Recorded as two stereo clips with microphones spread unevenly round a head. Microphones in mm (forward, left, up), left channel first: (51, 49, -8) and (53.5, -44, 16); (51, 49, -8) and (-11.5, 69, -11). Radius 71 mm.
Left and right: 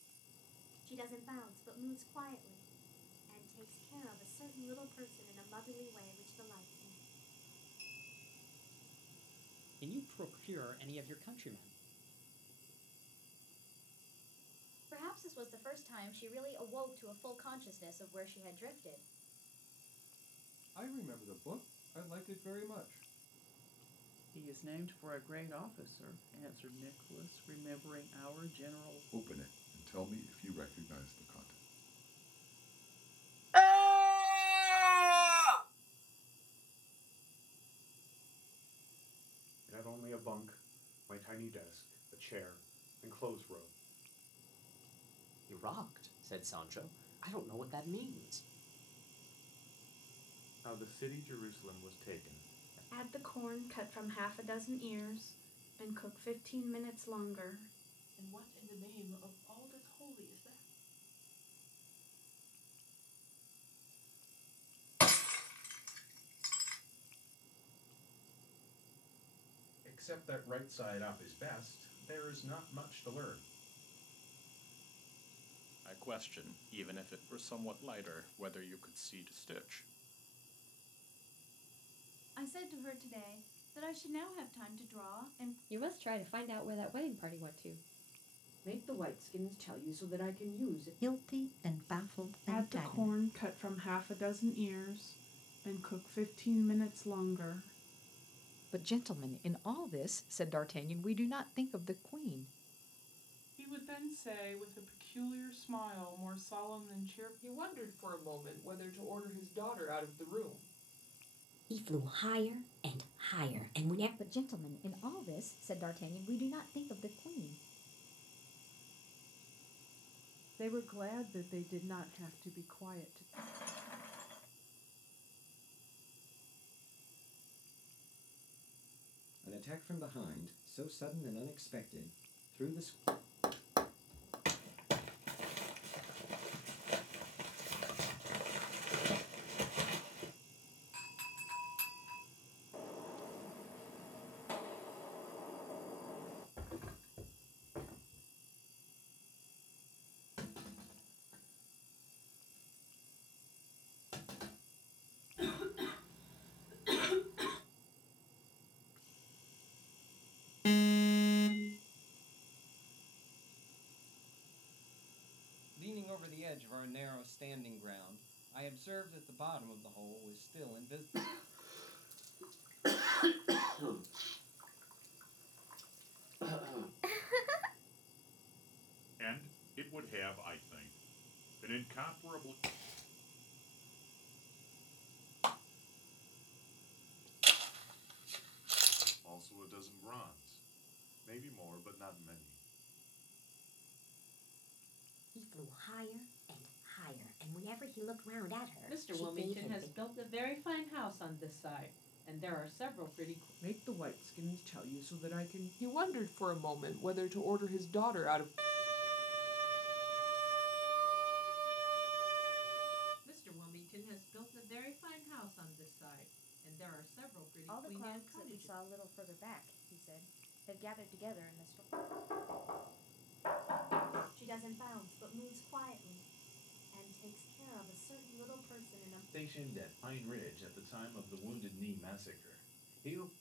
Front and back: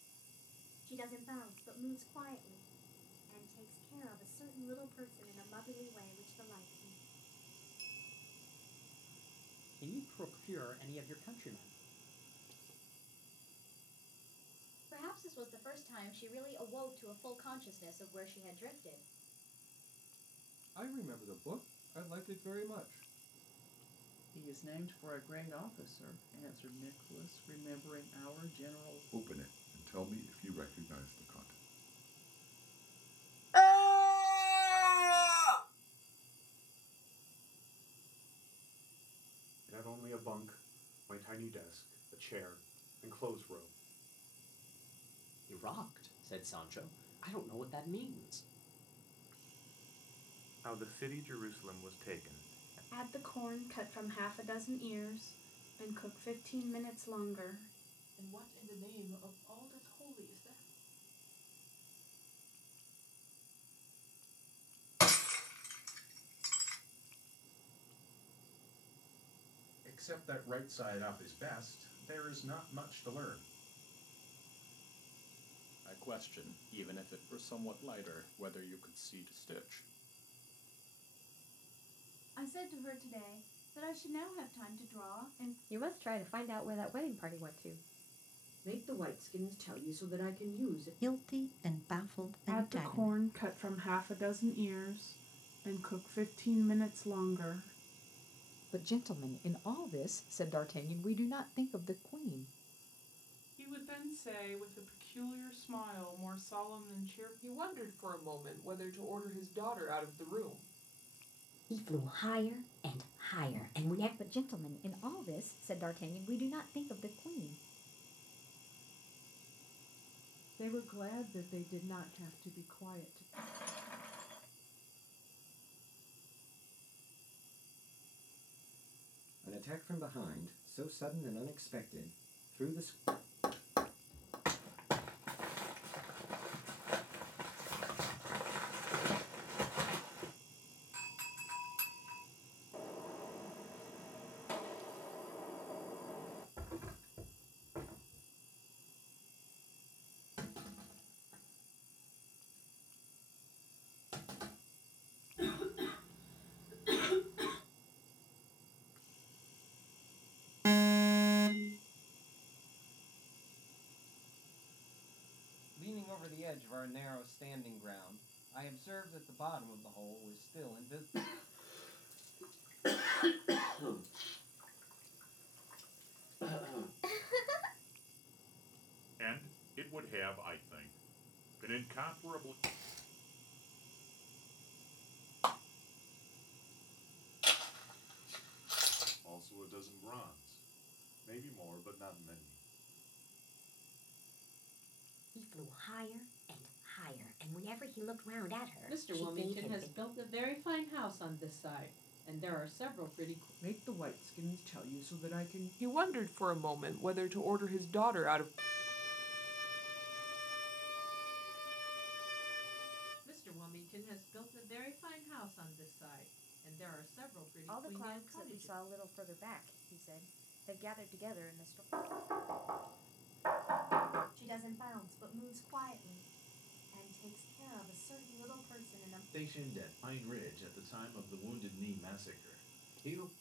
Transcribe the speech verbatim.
She doesn't bounce, but moves quietly, and takes care of a certain little person in a motherly way which delights me. Can you procure any of your countrymen? Perhaps this was the first time she really awoke to a full consciousness of where she had drifted. I remember the book. I liked it very much. He is named for a great officer, answered Nicholas, remembering our general... Open it and tell me if you recognize the content. Ah! It had only a bunk, my tiny desk, a chair, and clothes robe. He rocked, said Sancho. I don't know what that means. How the city Jerusalem was taken. Add the corn cut from half a dozen ears, and cook fifteen minutes longer. And what in the name of all that's holy is that? Except that right side up is best, there is not much to learn. I question, even if it were somewhat lighter, whether you could see to stitch. I said to her today that I should now have time to draw, and... You must try to find out where that wedding party went to. Make the whiteskins tell you so that I can use it. Guilty and baffled and Add the corn cut from half a dozen ears, and cook fifteen minutes longer. But gentlemen, in all this, said D'Artagnan, we do not think of the queen. He would then say, with a peculiar smile, more solemn than cheerful, he wondered for a moment whether to order his daughter out of the room. He flew higher and higher, and whenever... But gentlemen, in all this, said D'Artagnan, we do not think of the queen. They were glad that they did not have to be quiet. An attack from behind, so sudden and unexpected, threw the... Squ- Leaning over the edge of our narrow standing ground, I observed that the bottom of the hole was still invisible. And it would have, I think, been incomparably... Also a dozen bronze. Maybe more, but not many. He flew higher and higher, and whenever he looked round at her... Mister Wilmington has been... built a very fine house on this side, and there are several pretty... Make the whiteskins tell you so that I can... He wondered for a moment whether to order his daughter out of... Mister Wilmington has built a very fine house on this side, and there are several pretty... All the clouds that we saw a little further back, he said, had gathered together in the storm. She doesn't bounce, but moves quietly, and takes care of a certain little person in a... Stationed at Pine Ridge at the time of the Wounded Knee Massacre. He...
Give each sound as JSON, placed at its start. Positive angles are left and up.
{"t": 0.9, "sound": "a woman speaking", "azimuth_deg": 0, "distance_m": 1.9}
{"t": 7.8, "sound": "a clink", "azimuth_deg": -160, "distance_m": 0.7}
{"t": 9.8, "sound": "a man speaking", "azimuth_deg": -75, "distance_m": 0.5}
{"t": 14.9, "sound": "a woman speaking", "azimuth_deg": -25, "distance_m": 1.2}
{"t": 20.8, "sound": "a man speaking", "azimuth_deg": 180, "distance_m": 0.7}
{"t": 24.3, "sound": "a woman speaking", "azimuth_deg": -10, "distance_m": 0.9}
{"t": 29.1, "sound": "a man speaking", "azimuth_deg": 150, "distance_m": 0.9}
{"t": 33.5, "sound": "a scream", "azimuth_deg": 0, "distance_m": 0.6}
{"t": 39.7, "sound": "a man speaking", "azimuth_deg": -160, "distance_m": 1.3}
{"t": 45.5, "sound": "a man speaking", "azimuth_deg": -30, "distance_m": 0.9}
{"t": 50.6, "sound": "a man speaking", "azimuth_deg": 105, "distance_m": 0.8}
{"t": 52.9, "sound": "a woman speaking", "azimuth_deg": 20, "distance_m": 1.9}
{"t": 58.2, "sound": "a woman speaking", "azimuth_deg": -170, "distance_m": 2.0}
{"t": 65.0, "sound": "breaking glass", "azimuth_deg": 15, "distance_m": 2.5}
{"t": 69.8, "sound": "a man speaking", "azimuth_deg": 155, "distance_m": 1.8}
{"t": 75.8, "sound": "a man speaking", "azimuth_deg": 0, "distance_m": 0.8}
{"t": 82.4, "sound": "a woman speaking", "azimuth_deg": 5, "distance_m": 1.6}
{"t": 85.7, "sound": "a woman speaking", "azimuth_deg": -135, "distance_m": 0.6}
{"t": 88.6, "sound": "a woman speaking", "azimuth_deg": 175, "distance_m": 2.0}
{"t": 91.0, "sound": "a woman speaking", "azimuth_deg": 60, "distance_m": 0.5}
{"t": 92.5, "sound": "a woman speaking", "azimuth_deg": 165, "distance_m": 0.7}
{"t": 98.7, "sound": "a woman speaking", "azimuth_deg": 10, "distance_m": 0.6}
{"t": 103.6, "sound": "a woman speaking", "azimuth_deg": -5, "distance_m": 2.5}
{"t": 107.4, "sound": "a woman speaking", "azimuth_deg": 155, "distance_m": 1.7}
{"t": 111.7, "sound": "a woman speaking", "azimuth_deg": -65, "distance_m": 0.7}
{"t": 114.2, "sound": "a woman speaking", "azimuth_deg": 50, "distance_m": 0.7}
{"t": 120.6, "sound": "a woman speaking", "azimuth_deg": -20, "distance_m": 0.7}
{"t": 123.3, "sound": "a rattle", "azimuth_deg": 40, "distance_m": 1.0}
{"t": 129.4, "sound": "a man speaking", "azimuth_deg": 170, "distance_m": 0.8}
{"t": 133.1, "sound": "tapping", "azimuth_deg": -45, "distance_m": 0.7}
{"t": 134.4, "sound": "crumpling", "azimuth_deg": -130, "distance_m": 0.8}
{"t": 140.9, "sound": "a doorbell", "azimuth_deg": -160, "distance_m": 2.0}
{"t": 142.7, "sound": "a gunshot", "azimuth_deg": 40, "distance_m": 1.0}
{"t": 146.6, "sound": "a thud", "azimuth_deg": -155, "distance_m": 1.2}
{"t": 150.4, "sound": "a clunk", "azimuth_deg": -160, "distance_m": 1.1}
{"t": 155.4, "sound": "a cough", "azimuth_deg": 0, "distance_m": 2.5}
{"t": 160.7, "sound": "an alarm", "azimuth_deg": 115, "distance_m": 0.7}
{"t": 165.8, "sound": "a man speaking", "azimuth_deg": -75, "distance_m": 0.8}
{"t": 171.1, "sound": "a cough", "azimuth_deg": -35, "distance_m": 0.8}
{"t": 177.0, "sound": "a giggle", "azimuth_deg": -15, "distance_m": 0.7}
{"t": 179.2, "sound": "a man speaking", "azimuth_deg": 140, "distance_m": 1.1}
{"t": 182.6, "sound": "a crack", "azimuth_deg": -165, "distance_m": 2.5}
{"t": 185.4, "sound": "a clap", "azimuth_deg": -135, "distance_m": 1.0}
{"t": 187.4, "sound": "a zipper", "azimuth_deg": -70, "distance_m": 0.8}
{"t": 189.2, "sound": "a man speaking", "azimuth_deg": 5, "distance_m": 1.7}
{"t": 195.3, "sound": "a woman speaking", "azimuth_deg": 45, "distance_m": 1.1}
{"t": 198.9, "sound": "a woman speaking", "azimuth_deg": -175, "distance_m": 1.5}
{"t": 203.6, "sound": "a woman speaking", "azimuth_deg": 35, "distance_m": 0.8}
{"t": 205.8, "sound": "a woman speaking", "azimuth_deg": 110, "distance_m": 0.5}
{"t": 208.6, "sound": "a violin", "azimuth_deg": -15, "distance_m": 1.5}
{"t": 213.2, "sound": "a woman speaking", "azimuth_deg": 35, "distance_m": 1.9}
{"t": 217.7, "sound": "a woman speaking", "azimuth_deg": 135, "distance_m": 0.9}
{"t": 221.9, "sound": "knocking", "azimuth_deg": 135, "distance_m": 0.8}
{"t": 224.4, "sound": "a woman speaking", "azimuth_deg": -165, "distance_m": 2.5}
{"t": 229.3, "sound": "a man speaking", "azimuth_deg": -165, "distance_m": 1.3}